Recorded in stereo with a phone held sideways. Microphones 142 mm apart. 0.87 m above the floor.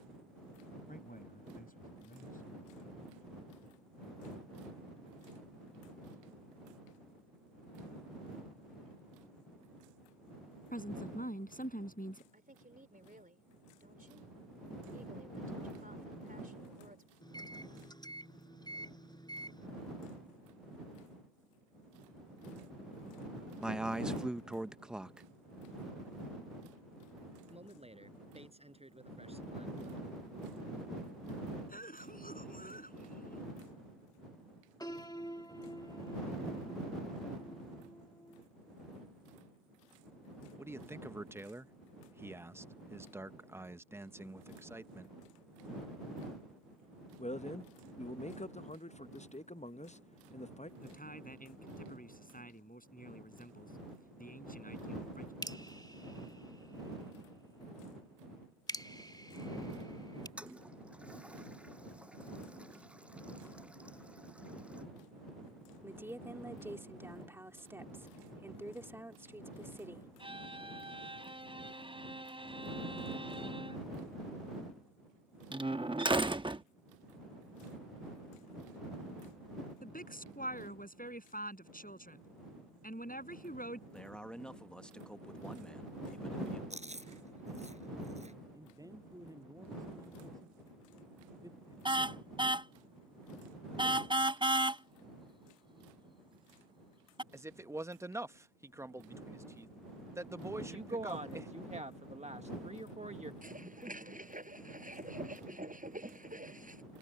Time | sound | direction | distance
0.9 | a man speaking | 85° left | ?
10.7 | a woman speaking | 80° left | ?
12.3 | a woman speaking | 80° right | ?
17.2 | a microwave | 30° left (ahead or behind) | ?
23.6 | a man speaking | 5° right (ahead or behind) | ?
27.5 | a man speaking | 45° right (ahead or behind) | ?
31.7 | a cough | 80° left | ?
34.8 | a piano | 25° left (ahead or behind) | ?
40.6 | a man speaking | 15° right (ahead or behind) | ?
47.2 | a man speaking | 55° left (ahead or behind) | ?
50.8 | a man speaking | 80° left | ?
55.4 | dripping | 30° left (ahead or behind) | ?
60.4 | a toilet flushing | 10° right (ahead or behind) | ?
65.8 | a woman speaking | 15° right (ahead or behind) | ?
70.2 | a violin | 40° right (ahead or behind) | ?
75.5 | a door slam | 35° right (ahead or behind) | ?
79.8 | a woman speaking | 85° left | ?
83.9 | a man speaking | 5° left (ahead or behind) | ?
86.7 | chewing | 50° right (ahead or behind) | ?
88.5 | a man speaking | 25° right (ahead or behind) | ?
91.8 | a car horn | 35° right (ahead or behind) | ?
97.3 | a man speaking | 20° right (ahead or behind) | ?
100.6 | a woman speaking | 50° right (ahead or behind) | ?
103.4 | dishes clattering | 70° right (ahead or behind) | ?